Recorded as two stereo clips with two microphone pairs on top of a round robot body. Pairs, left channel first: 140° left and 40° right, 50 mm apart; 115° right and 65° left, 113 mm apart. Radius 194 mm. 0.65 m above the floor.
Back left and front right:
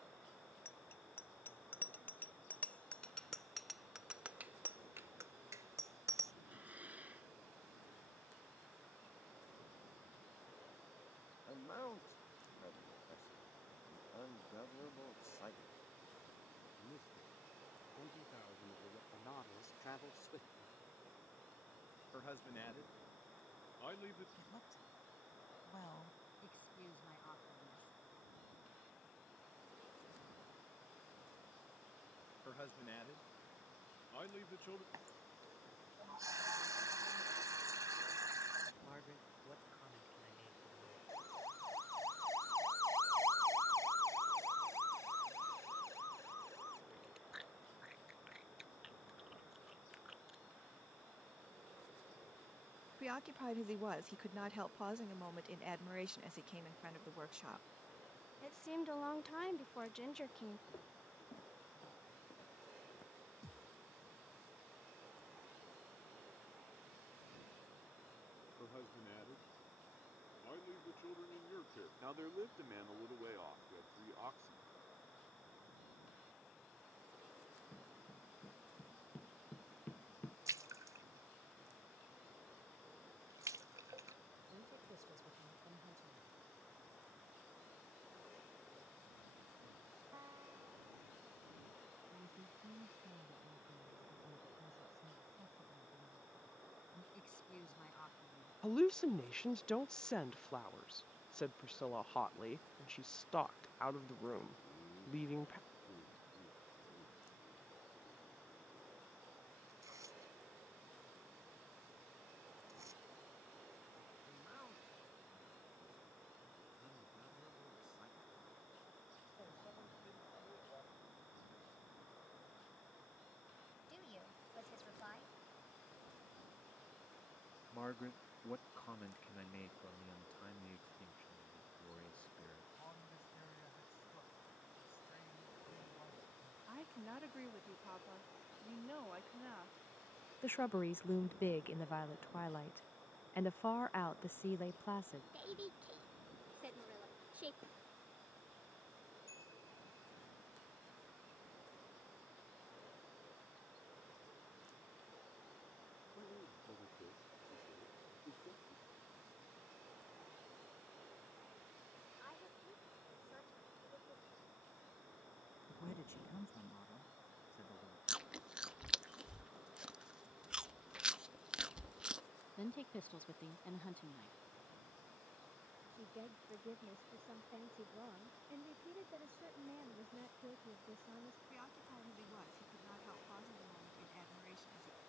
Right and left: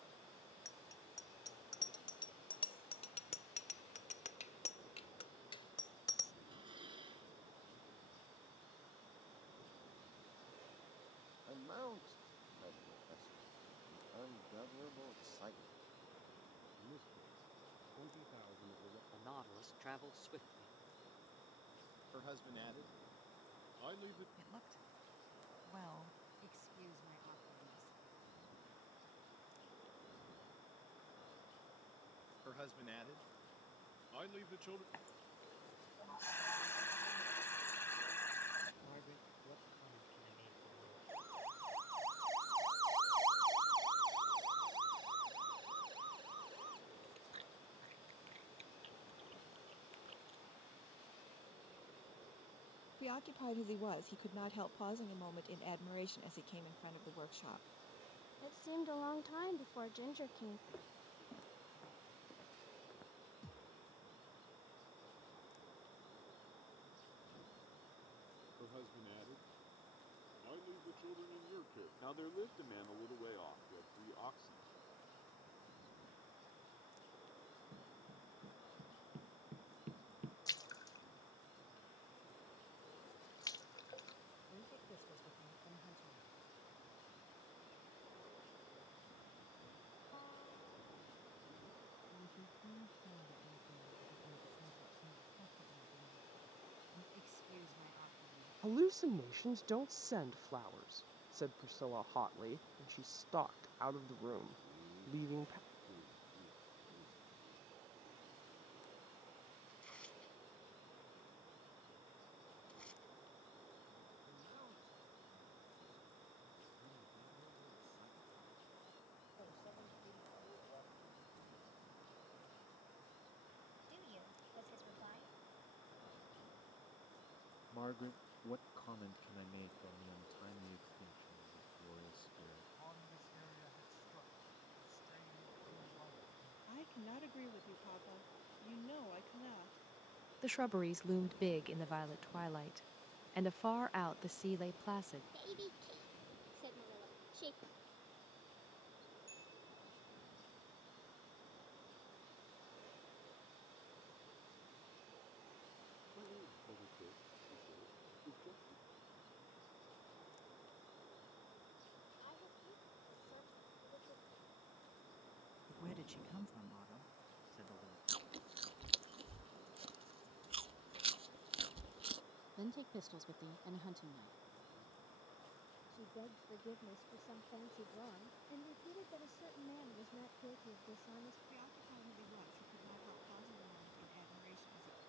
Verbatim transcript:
Amount of ungovernable excitement. Mystery. Twenty thousand aboard a Nautilus traveled swiftly. Her husband added, I leave it. It looked, well, excuse my awkwardness. Her husband added, I leave the children. Margaret, what comment can I make to the matter? Preoccupied as he was, he could not help pausing a moment in admiration as he came in front of the workshop. It seemed a long time before Ginger came. Her husband added, I leave the children in your care. Now there lived a man a little way off who had three oxen. Don't take crystals with him when hunting. There is this strange thing that you do that has made the present so oppressively real. Excuse my awkwardness. Hallucinations don't send flowers, said Priscilla hotly, and she stalked out of the room, leaving pa- Amount of ungovernable excitement. Oh, someone's beautiful here. What? Do you? Was his reply. Margaret, what comment can I make on the untimely extinction of this glorious spirit? Upon this area had struck a strange blue light. I cannot agree with you, Papa. You know I cannot. The shrubberies loomed big in the violet twilight, and afar out the sea lay placid. Baby Kate, said Marilla, shape. My name, Mother Chris, she said, is Jessie. I have recently purchased a little kitten. Where did she come from, Margot? Said the little. Then take pistols with thee and a hunting knife. She begged forgiveness for some fancied wrong, and repeated that a certain man was not guilty of dishonest. Preoccupied as he was, he could not help pausing a moment in admiration as he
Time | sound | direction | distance
0.7 | a bicycle bell | 175° right | ?
6.4 | dishes clattering | 20° left | ?
11.5 | a man speaking | 115° left | ?
16.8 | a man speaking | 110° left | ?
19.1 | a man speaking | 155° left | ?
22.1 | a man speaking | 100° left | ?
24.4 | a woman speaking | 150° left | ?
26.4 | a woman speaking | 80° left | ?
32.5 | a man speaking | 135° left | ?
34.9 | a running tap | 40° right | ?
38.8 | a man speaking | 120° right | ?
41.1 | a siren | 140° left | ?
46.9 | chewing | 40° left | ?
53.0 | a woman speaking | 105° right | ?
58.4 | a woman speaking | 140° right | ?
60.7 | footsteps | 170° left | ?
63.4 | a thud | 30° right | ?
68.6 | a man speaking | 100° left | ?
72.0 | a man speaking | 65° right | ?
77.7 | footsteps | 70° left | ?
80.5 | a splash | 55° right | ?
84.5 | a woman speaking | 40° right | ?
90.1 | a piano | 65° right | ?
92.1 | a woman speaking | 60° right | ?
97.1 | a woman speaking | 70° left | ?
98.6 | a woman speaking | 65° left | ?
104.6 | laughter | 95° left | ?
109.7 | tearing paper | 30° right | ?
114.2 | a man speaking | 35° left | ?
119.4 | a microwave | 150° right | ?
123.9 | a woman speaking | 55° left | ?
127.7 | a man speaking | 155° right | ?
132.6 | a man speaking | 175° right | ?
136.7 | a woman speaking | 105° right | ?
140.4 | a woman speaking | 145° left | ?
145.3 | a woman speaking | 20° left | ?
147.6 | a snare drum | 5° left | ?
149.3 | a chime | 130° left | ?
156.2 | a man speaking | 130° left | ?
162.2 | a woman speaking | 140° right | ?
165.7 | a man speaking | 145° left | ?
168.1 | chewing | 35° left | ?
172.6 | a woman speaking | 90° left | ?
175.9 | a woman speaking | 55° right | ?
181.5 | a woman speaking | 50° left | ?